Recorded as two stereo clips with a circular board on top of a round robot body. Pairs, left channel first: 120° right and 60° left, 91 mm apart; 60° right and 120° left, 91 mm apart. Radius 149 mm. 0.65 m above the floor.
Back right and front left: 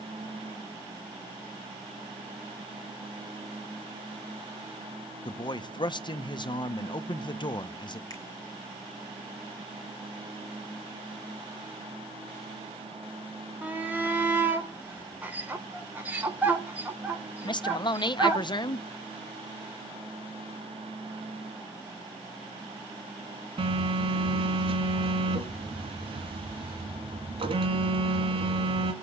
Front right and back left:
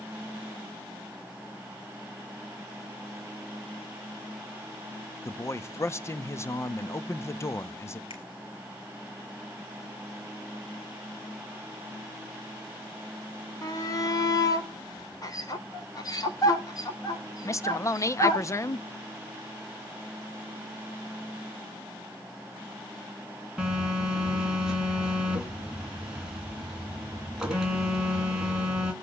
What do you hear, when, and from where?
5.2 s a man speaking: 115° right, 0.9 m
8.1 s a finger snap: 70° right, 3.5 m
13.6 s a shout: 15° right, 3.5 m
17.4 s a man speaking: 110° right, 0.8 m
23.6 s a phone buzzing: 35° left, 2.5 m